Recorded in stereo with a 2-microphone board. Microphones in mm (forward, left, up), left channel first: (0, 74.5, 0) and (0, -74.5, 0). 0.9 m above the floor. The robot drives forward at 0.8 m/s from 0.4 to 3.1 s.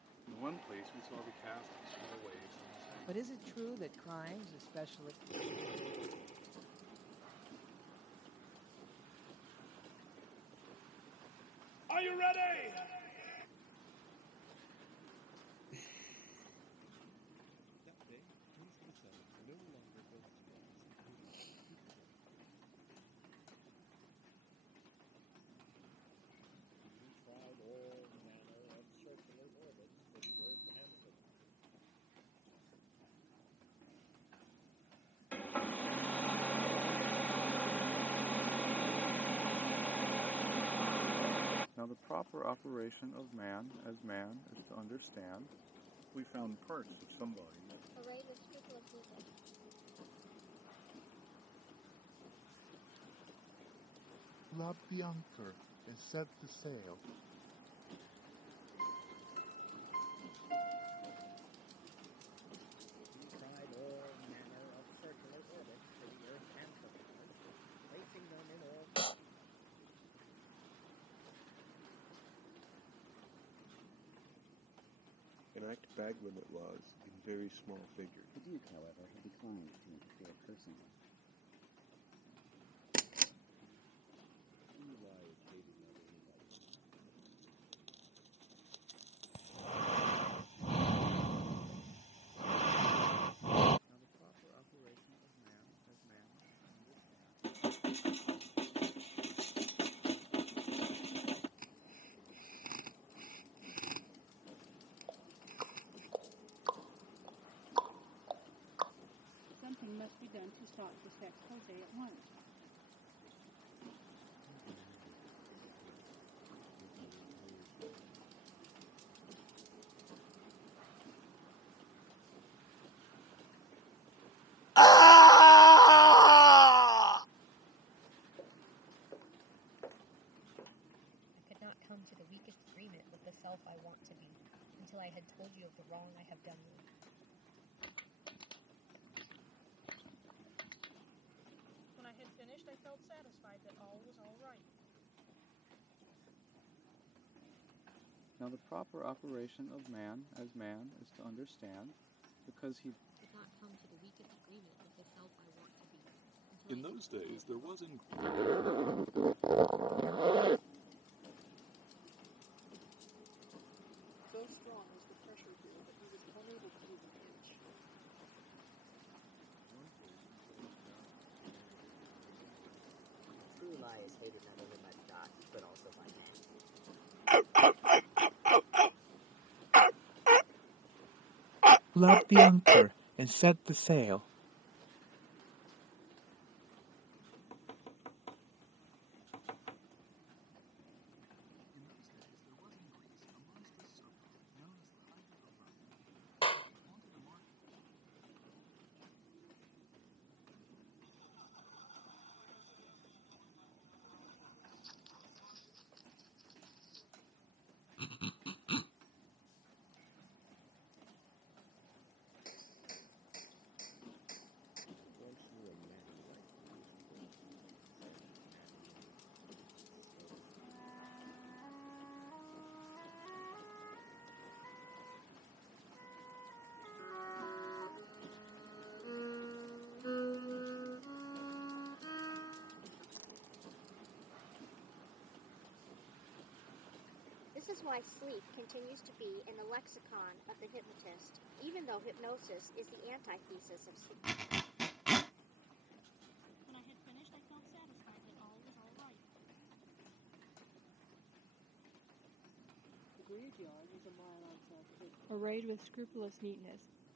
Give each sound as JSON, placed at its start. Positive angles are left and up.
{"t": 0.3, "sound": "a man speaking", "side_deg": 5}
{"t": 3.1, "sound": "a man speaking", "side_deg": 0}
{"t": 5.2, "sound": "an explosion", "side_deg": 55}
{"t": 11.9, "sound": "a shout", "side_deg": 65}
{"t": 15.7, "sound": "breathing", "side_deg": 85}
{"t": 17.9, "sound": "a man speaking", "side_deg": 50}
{"t": 21.2, "sound": "a whoosh", "side_deg": 75}
{"t": 27.0, "sound": "a man speaking", "side_deg": 50}
{"t": 30.2, "sound": "a bicycle bell", "side_deg": 55}
{"t": 35.3, "sound": "a hair dryer", "side_deg": 10}
{"t": 41.8, "sound": "a man speaking", "side_deg": 15}
{"t": 46.1, "sound": "a man speaking", "side_deg": -20}
{"t": 48.0, "sound": "a woman speaking", "side_deg": 30}
{"t": 54.5, "sound": "a man speaking", "side_deg": 30}
{"t": 58.8, "sound": "a piano", "side_deg": 70}
{"t": 63.1, "sound": "a man speaking", "side_deg": 65}
{"t": 69.0, "sound": "a clap", "side_deg": 40}
{"t": 75.5, "sound": "a man speaking", "side_deg": -55}
{"t": 78.3, "sound": "a man speaking", "side_deg": 70}
{"t": 82.9, "sound": "a camera shutter", "side_deg": -65}
{"t": 84.5, "sound": "a man speaking", "side_deg": -45}
{"t": 86.5, "sound": "a dropped coin", "side_deg": -45}
{"t": 89.3, "sound": "breathing", "side_deg": 50}
{"t": 93.9, "sound": "a man speaking", "side_deg": 20}
{"t": 97.4, "sound": "dishes clattering", "side_deg": 40}
{"t": 101.6, "sound": "a drill", "side_deg": -70}
{"t": 105.1, "sound": "ticking", "side_deg": -30}
{"t": 109.6, "sound": "a woman speaking", "side_deg": -60}
{"t": 114.5, "sound": "a man speaking", "side_deg": 60}
{"t": 117.8, "sound": "a cowbell", "side_deg": -15}
{"t": 124.8, "sound": "a scream", "side_deg": 25}
{"t": 128.4, "sound": "footsteps", "side_deg": 25}
{"t": 131.4, "sound": "a woman speaking", "side_deg": -65}
{"t": 137.8, "sound": "a pop", "side_deg": 30}
{"t": 142.0, "sound": "a woman speaking", "side_deg": 0}
{"t": 148.4, "sound": "a man speaking", "side_deg": 0}
{"t": 153.1, "sound": "a woman speaking", "side_deg": -35}
{"t": 156.7, "sound": "a man speaking", "side_deg": -45}
{"t": 158.1, "sound": "a zipper", "side_deg": -30}
{"t": 164.3, "sound": "a woman speaking", "side_deg": 70}
{"t": 169.6, "sound": "a man speaking", "side_deg": 0}
{"t": 173.4, "sound": "a man speaking", "side_deg": -20}
{"t": 177.3, "sound": "a dog barking", "side_deg": -60}
{"t": 181.9, "sound": "a man speaking", "side_deg": -40}
{"t": 187.3, "sound": "knocking", "side_deg": 45}
{"t": 191.7, "sound": "a man speaking", "side_deg": -25}
{"t": 196.4, "sound": "a clap", "side_deg": 40}
{"t": 201.0, "sound": "laughter", "side_deg": 55}
{"t": 204.7, "sound": "scissors", "side_deg": 5}
{"t": 208.0, "sound": "a zipper", "side_deg": 40}
{"t": 212.4, "sound": "hammering", "side_deg": 65}
{"t": 215.0, "sound": "a man speaking", "side_deg": 60}
{"t": 220.6, "sound": "a flute", "side_deg": 15}
{"t": 227.0, "sound": "a violin", "side_deg": 25}
{"t": 233.2, "sound": "a dropped coin", "side_deg": 15}
{"t": 237.6, "sound": "a woman speaking", "side_deg": -65}
{"t": 244.2, "sound": "a zipper", "side_deg": 5}
{"t": 246.7, "sound": "a woman speaking", "side_deg": 45}
{"t": 253.2, "sound": "a woman speaking", "side_deg": 45}
{"t": 255.3, "sound": "a woman speaking", "side_deg": -50}